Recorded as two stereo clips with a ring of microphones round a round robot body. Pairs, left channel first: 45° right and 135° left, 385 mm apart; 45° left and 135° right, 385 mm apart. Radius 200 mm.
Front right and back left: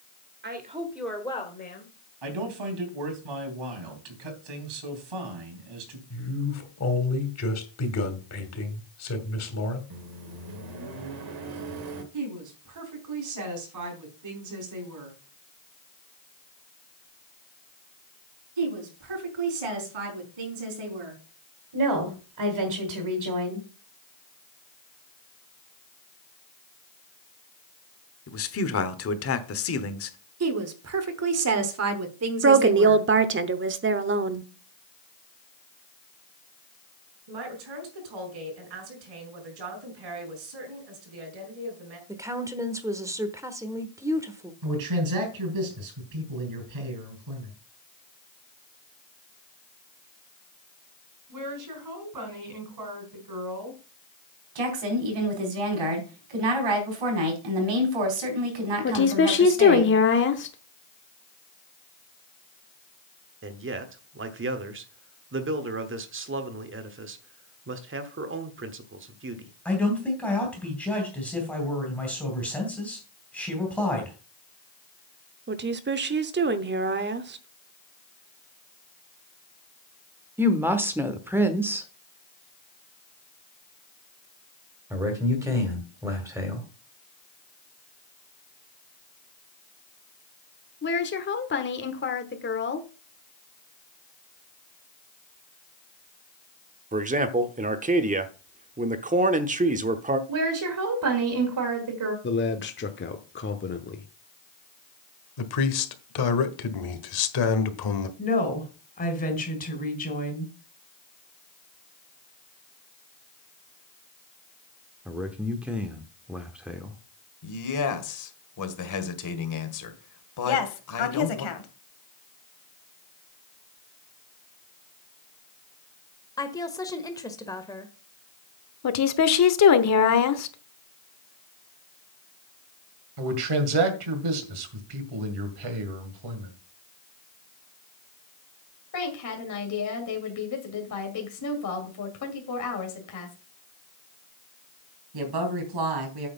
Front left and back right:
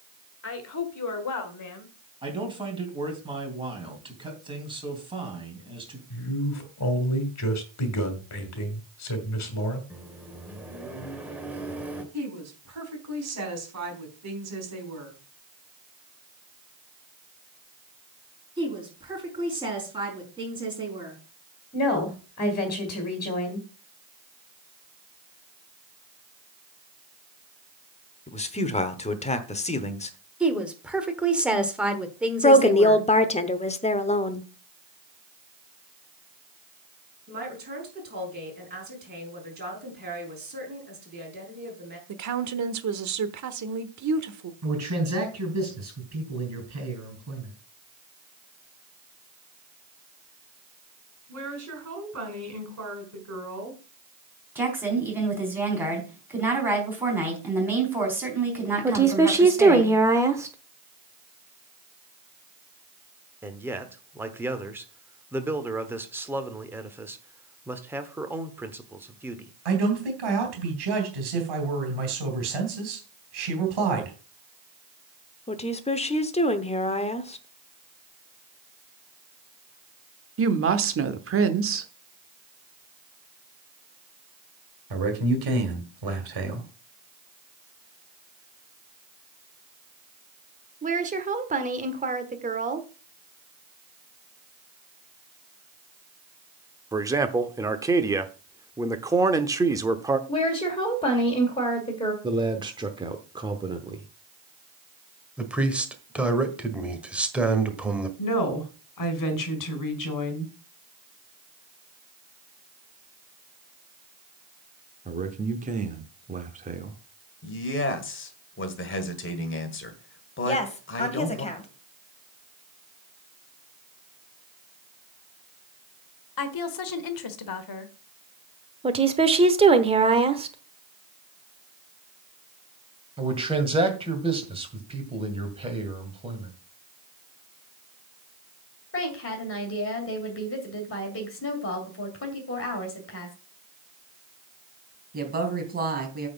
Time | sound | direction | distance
0.4 | a woman speaking | 85° left | 1.8 m
2.2 | a man speaking | 150° left | 3.5 m
6.1 | a man speaking | straight ahead | 2.5 m
9.9 | a microwave | 140° left | 1.6 m
12.1 | a woman speaking | 175° left | 4 m
18.6 | a woman speaking | 150° left | 4.5 m
21.7 | a woman speaking | 110° left | 2 m
28.3 | a man speaking | 20° right | 1.1 m
30.4 | a woman speaking | 140° left | 1.4 m
32.4 | a woman speaking | 105° left | 0.9 m
37.3 | a woman speaking | 160° left | 5 m
42.1 | a woman speaking | 145° right | 1.1 m
44.6 | a man speaking | 170° left | 5.5 m
51.3 | a woman speaking | 175° left | 5 m
54.5 | a woman speaking | 140° left | 4.5 m
58.8 | a woman speaking | 60° right | 0.9 m
63.4 | a man speaking | 145° left | 1.1 m
69.7 | a man speaking | 130° right | 2.5 m
75.5 | a woman speaking | 105° left | 0.9 m
80.4 | a woman speaking | 145° right | 1.1 m
84.9 | a man speaking | 145° right | 2.5 m
90.8 | a woman speaking | 80° right | 1.3 m
96.9 | a man speaking | 160° left | 0.8 m
100.3 | a woman speaking | 120° left | 2 m
102.2 | a man speaking | 70° right | 0.9 m
105.4 | a man speaking | 50° right | 1.4 m
108.2 | a woman speaking | 20° left | 2.5 m
115.0 | a man speaking | 145° right | 1.1 m
117.4 | a man speaking | 10° right | 1.7 m
120.5 | a woman speaking | 30° right | 2 m
126.4 | a woman speaking | 35° left | 1.3 m
128.8 | a woman speaking | 65° right | 1.0 m
133.2 | a man speaking | 150° left | 2 m
138.9 | a woman speaking | 5° right | 2.5 m
145.1 | a woman speaking | 160° left | 3.5 m